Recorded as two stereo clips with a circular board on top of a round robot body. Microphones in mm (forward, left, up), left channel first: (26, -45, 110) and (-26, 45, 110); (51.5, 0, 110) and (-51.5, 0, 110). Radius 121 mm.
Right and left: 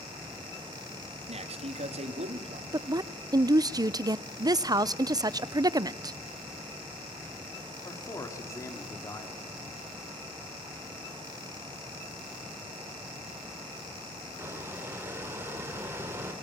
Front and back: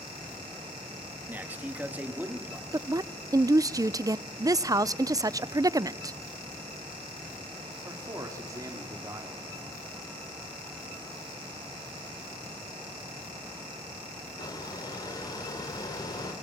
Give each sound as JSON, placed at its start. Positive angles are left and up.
{"t": 1.3, "sound": "a man speaking", "azimuth_deg": 105, "distance_m": 1.6}
{"t": 2.7, "sound": "a woman speaking", "azimuth_deg": 145, "distance_m": 0.6}
{"t": 7.8, "sound": "a man speaking", "azimuth_deg": -120, "distance_m": 3.0}
{"t": 14.4, "sound": "a squeak", "azimuth_deg": 50, "distance_m": 3.0}